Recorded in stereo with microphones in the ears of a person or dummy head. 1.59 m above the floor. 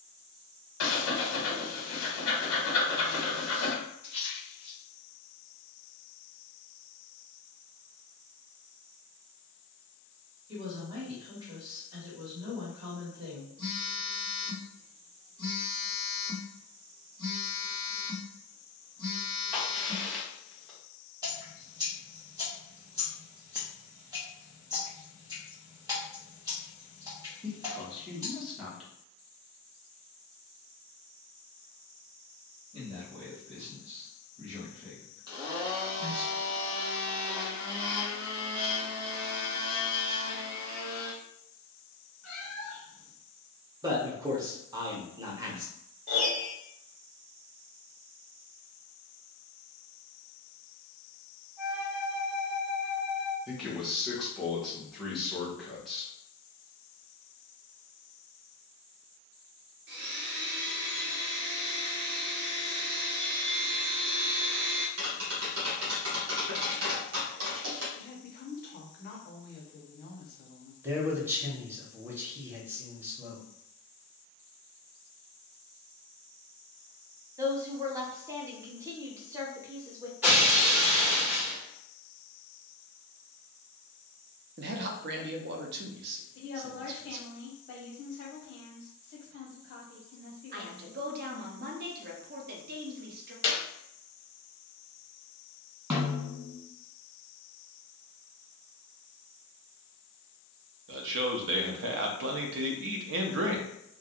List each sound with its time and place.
0.8 s breathing: 75° left (ahead or behind), 0.9 m
4.0 s a splash: 10° right (ahead or behind), 1.1 m
10.5 s a woman speaking: 20° right (ahead or behind), 1.2 m
13.6 s a phone buzzing: 35° right (ahead or behind), 1.2 m
19.5 s a crack: centre (ahead or behind), 1.1 m
21.2 s dripping: 20° right (ahead or behind), 0.7 m
27.4 s a man speaking: centre (ahead or behind), 0.8 m
32.7 s a man speaking: 30° right (ahead or behind), 0.9 m
35.3 s a blender: 25° right (ahead or behind), 0.8 m
42.2 s a cat meowing: 5° left (ahead or behind), 1.6 m
43.8 s a man speaking: 20° right (ahead or behind), 0.8 m
46.1 s a piano: 40° right (ahead or behind), 1.1 m
51.6 s a flute: 5° right (ahead or behind), 1.4 m
53.5 s a man speaking: centre (ahead or behind), 0.9 m
59.9 s a blender: 60° right (ahead or behind), 0.6 m
65.0 s tapping: 75° right (ahead or behind), 0.8 m
68.0 s a woman speaking: 50° left (ahead or behind), 0.7 m
70.8 s a man speaking: 10° right (ahead or behind), 0.8 m
77.4 s a woman speaking: 15° right (ahead or behind), 0.7 m
80.2 s breaking glass: 10° right (ahead or behind), 1.2 m
84.6 s a man speaking: 60° right (ahead or behind), 0.5 m
86.3 s a woman speaking: 55° left (ahead or behind), 0.8 m
90.5 s a woman speaking: 55° right (ahead or behind), 0.6 m
93.4 s a clap: 25° left (ahead or behind), 0.7 m
95.9 s a snare drum: 15° right (ahead or behind), 1.3 m
100.9 s a man speaking: 70° right (ahead or behind), 0.5 m